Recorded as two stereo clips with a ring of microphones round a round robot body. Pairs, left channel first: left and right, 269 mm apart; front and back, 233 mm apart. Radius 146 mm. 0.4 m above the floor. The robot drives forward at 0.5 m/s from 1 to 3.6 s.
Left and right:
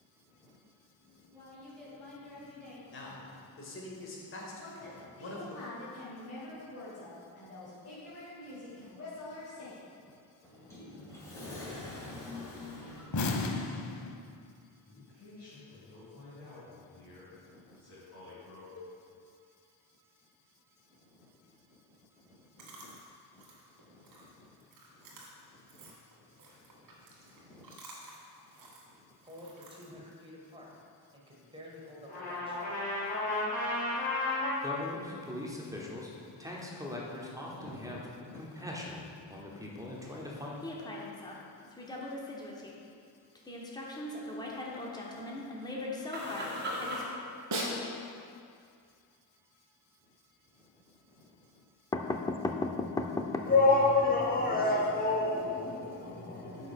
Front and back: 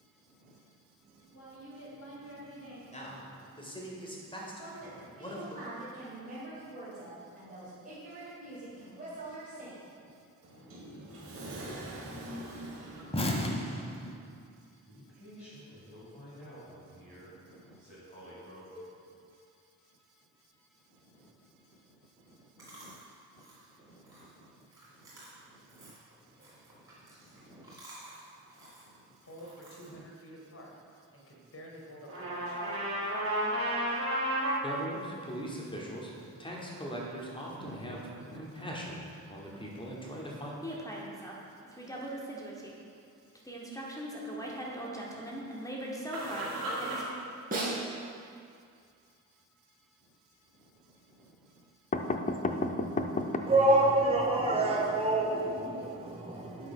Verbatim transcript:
Well, you get lighter every day. Now, the city is fast. One of the land can remember the words of, and those ignorant music can whistle or sing. Occasionally, you'll find out here, said Polly Crow. Poles were two hundred feet apart and could barely hold up. Governors, police officials, tax collectors often have compassion on the people and try to find. He applied himself, with redoubled assiduity, to the instructions of the white-headed old gentleman and labored so hard that his...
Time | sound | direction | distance
1.3 | a woman speaking | straight ahead | 3.5 m
2.9 | a man speaking | 55° left | 2 m
4.6 | a woman speaking | 130° left | 2.5 m
10.4 | a sliding door | 170° left | 2.5 m
13.1 | an explosion | 65° left | 0.9 m
14.9 | a man speaking | 60° left | 3 m
18.8 | a cowbell | 65° left | 1.3 m
22.6 | chewing | 105° right | 2.0 m
29.1 | a man speaking | 20° right | 1.7 m
32.1 | a trumpet | 150° left | 3.5 m
34.6 | a man speaking | 30° right | 1.2 m
40.6 | a woman speaking | 45° left | 1.4 m
46.1 | breathing | 140° right | 2 m
47.5 | a snare drum | 120° right | 1.6 m
51.9 | knocking | 20° left | 0.6 m
53.5 | a shout | 125° left | 1.5 m